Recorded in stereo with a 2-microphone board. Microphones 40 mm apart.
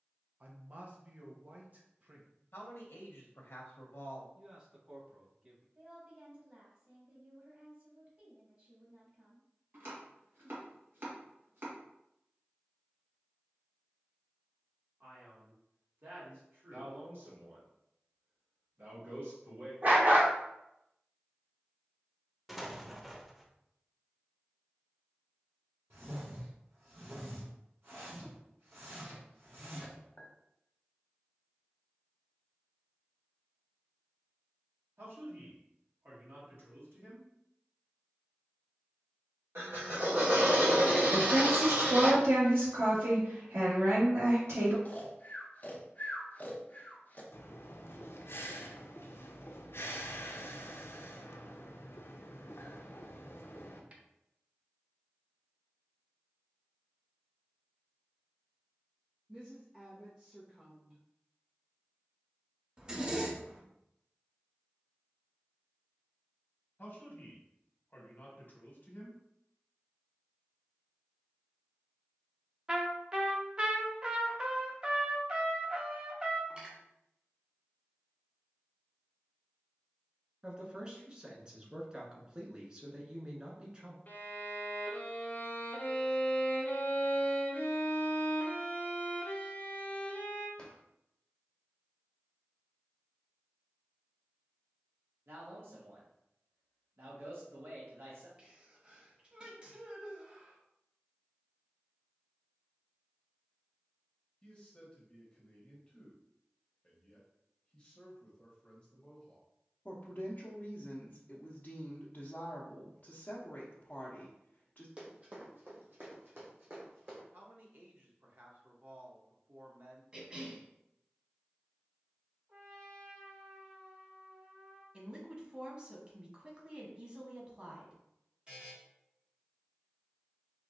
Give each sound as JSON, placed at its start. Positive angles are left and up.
{"t": 0.4, "sound": "a man speaking", "side_deg": -40, "distance_m": 0.9}
{"t": 2.5, "sound": "a man speaking", "side_deg": 80, "distance_m": 0.8}
{"t": 4.3, "sound": "a man speaking", "side_deg": -35, "distance_m": 1.5}
{"t": 5.8, "sound": "a woman speaking", "side_deg": -40, "distance_m": 1.8}
{"t": 9.7, "sound": "chopping", "side_deg": -60, "distance_m": 1.6}
{"t": 15.0, "sound": "a man speaking", "side_deg": -65, "distance_m": 1.9}
{"t": 16.7, "sound": "a man speaking", "side_deg": -60, "distance_m": 1.9}
{"t": 19.8, "sound": "a dog barking", "side_deg": -45, "distance_m": 1.0}
{"t": 22.5, "sound": "an explosion", "side_deg": -5, "distance_m": 0.5}
{"t": 25.9, "sound": "a whoosh", "side_deg": -70, "distance_m": 2.0}
{"t": 30.2, "sound": "a clink", "side_deg": 40, "distance_m": 1.1}
{"t": 35.0, "sound": "a man speaking", "side_deg": -75, "distance_m": 2.0}
{"t": 39.5, "sound": "a drill", "side_deg": -65, "distance_m": 1.7}
{"t": 41.1, "sound": "a woman speaking", "side_deg": -80, "distance_m": 2.0}
{"t": 44.9, "sound": "snoring", "side_deg": 40, "distance_m": 0.8}
{"t": 47.3, "sound": "breathing", "side_deg": 70, "distance_m": 0.5}
{"t": 53.9, "sound": "a snare drum", "side_deg": -30, "distance_m": 0.6}
{"t": 59.3, "sound": "a woman speaking", "side_deg": -20, "distance_m": 0.8}
{"t": 62.8, "sound": "a zipper", "side_deg": -20, "distance_m": 0.8}
{"t": 66.8, "sound": "a man speaking", "side_deg": 50, "distance_m": 1.2}
{"t": 72.7, "sound": "a trumpet", "side_deg": -25, "distance_m": 0.6}
{"t": 76.5, "sound": "cutlery clinking", "side_deg": -25, "distance_m": 1.3}
{"t": 80.4, "sound": "a man speaking", "side_deg": -25, "distance_m": 1.3}
{"t": 84.1, "sound": "a violin", "side_deg": 45, "distance_m": 0.8}
{"t": 90.6, "sound": "a drawer", "side_deg": 20, "distance_m": 0.9}
{"t": 95.3, "sound": "a man speaking", "side_deg": -70, "distance_m": 1.2}
{"t": 98.4, "sound": "a sneeze", "side_deg": -30, "distance_m": 1.3}
{"t": 104.4, "sound": "a man speaking", "side_deg": 25, "distance_m": 1.1}
{"t": 109.8, "sound": "a woman speaking", "side_deg": 35, "distance_m": 0.8}
{"t": 115.0, "sound": "running footsteps", "side_deg": -25, "distance_m": 1.8}
{"t": 117.3, "sound": "a man speaking", "side_deg": -55, "distance_m": 0.9}
{"t": 120.1, "sound": "a cough", "side_deg": -30, "distance_m": 1.3}
{"t": 122.5, "sound": "a trumpet", "side_deg": -65, "distance_m": 2.0}
{"t": 124.9, "sound": "a woman speaking", "side_deg": -25, "distance_m": 1.2}
{"t": 128.5, "sound": "a buzzer", "side_deg": -25, "distance_m": 1.8}